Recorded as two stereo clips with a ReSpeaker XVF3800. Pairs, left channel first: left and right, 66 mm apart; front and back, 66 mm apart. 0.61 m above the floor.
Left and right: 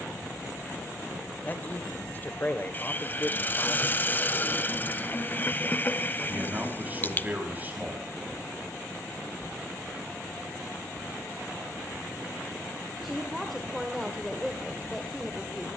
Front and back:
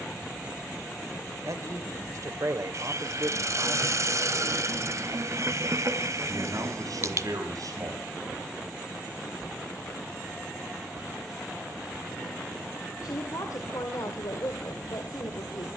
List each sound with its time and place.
1.4 s a man speaking: 150° left, 2 m
2.7 s a hiss: 150° left, 0.7 m
6.3 s a man speaking: 155° right, 5.5 m
13.0 s a woman speaking: straight ahead, 2 m